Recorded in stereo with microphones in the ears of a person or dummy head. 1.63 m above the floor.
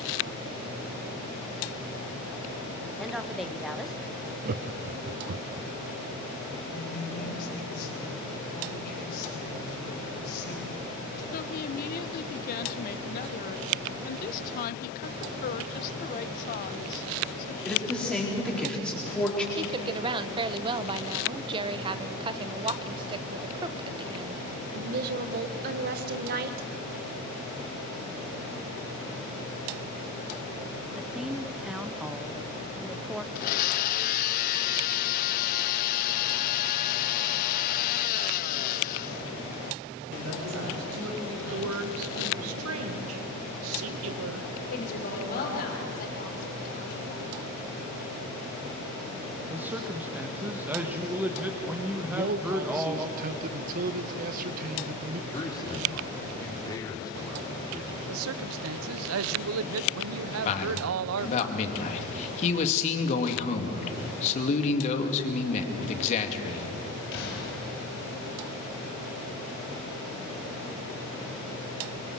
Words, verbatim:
Send off the baby, Dallas. So he immediately began to make another, and this time he cut the fur just the right size. It is the same with the gifts of fortune. He could get around fairly well by now, Jerry having cut him a walking stick right perfect to him. Miserable, unrested night. The scene of the town hall, and the court. Doors were strange, singular. Things are going well now, said Dallas with casual laughter. The circumstances, as you will admit when you have no heard all attempted until it is ascertained that the McPherson invaders collaborated. The circumstances, as you will admit when you have By heard all our about midnight, he was seen going homeward, saluting those whom he met with exaggerated.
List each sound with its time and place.
3.0 s a woman speaking: centre (ahead or behind), 1.3 m
4.5 s laughter: 45° right (ahead or behind), 0.6 m
6.7 s a man speaking: 50° left (ahead or behind), 7 m
11.3 s a woman speaking: 45° left (ahead or behind), 1.1 m
17.6 s a woman speaking: 5° left (ahead or behind), 4.5 m
19.6 s a woman speaking: 30° right (ahead or behind), 1.2 m
24.7 s a woman speaking: 55° right (ahead or behind), 1.6 m
30.9 s a woman speaking: centre (ahead or behind), 0.6 m
33.4 s a blender: 45° left (ahead or behind), 0.8 m
40.1 s a man speaking: 80° right, 7.5 m
41.5 s a woman speaking: 80° right, 2.0 m
44.7 s a woman speaking: 50° left (ahead or behind), 5.5 m
49.5 s a man speaking: 10° right (ahead or behind), 1.5 m
52.1 s a man speaking: 45° right (ahead or behind), 1.2 m
55.3 s a man speaking: 20° left (ahead or behind), 4.5 m
58.1 s a man speaking: 80° right, 1.0 m
60.5 s a man speaking: 40° left (ahead or behind), 2.5 m
67.1 s an explosion: 60° left (ahead or behind), 6.5 m